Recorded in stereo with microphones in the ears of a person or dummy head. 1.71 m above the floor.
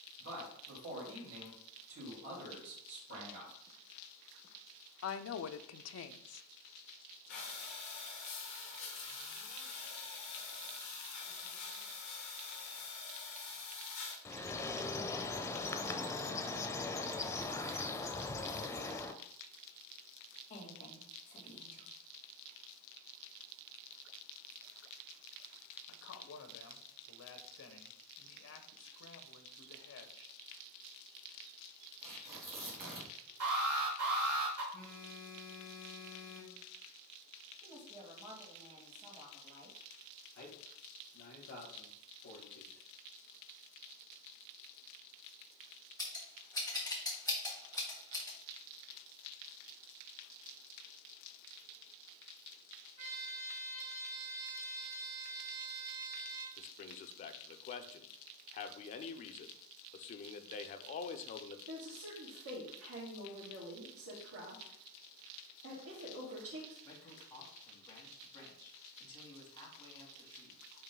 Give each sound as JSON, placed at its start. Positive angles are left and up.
{"t": 0.2, "sound": "a man speaking", "side_deg": -75, "distance_m": 3.0}
{"t": 5.0, "sound": "a woman speaking", "side_deg": 80, "distance_m": 0.6}
{"t": 7.3, "sound": "breathing", "side_deg": 55, "distance_m": 2.0}
{"t": 14.2, "sound": "a bird", "side_deg": 15, "distance_m": 0.6}
{"t": 20.5, "sound": "a woman speaking", "side_deg": 40, "distance_m": 2.5}
{"t": 25.9, "sound": "a man speaking", "side_deg": 75, "distance_m": 1.3}
{"t": 32.0, "sound": "tearing paper", "side_deg": -50, "distance_m": 2.5}
{"t": 33.4, "sound": "an alarm", "side_deg": -70, "distance_m": 2.5}
{"t": 34.7, "sound": "a phone buzzing", "side_deg": 10, "distance_m": 1.3}
{"t": 37.6, "sound": "a woman speaking", "side_deg": -35, "distance_m": 2.0}
{"t": 40.4, "sound": "a man speaking", "side_deg": 75, "distance_m": 4.0}
{"t": 46.0, "sound": "scissors", "side_deg": 20, "distance_m": 1.0}
{"t": 53.0, "sound": "a trumpet", "side_deg": -80, "distance_m": 2.5}
{"t": 56.6, "sound": "a man speaking", "side_deg": 45, "distance_m": 0.6}
{"t": 61.7, "sound": "a woman speaking", "side_deg": -80, "distance_m": 2.0}
{"t": 66.8, "sound": "a man speaking", "side_deg": 20, "distance_m": 3.0}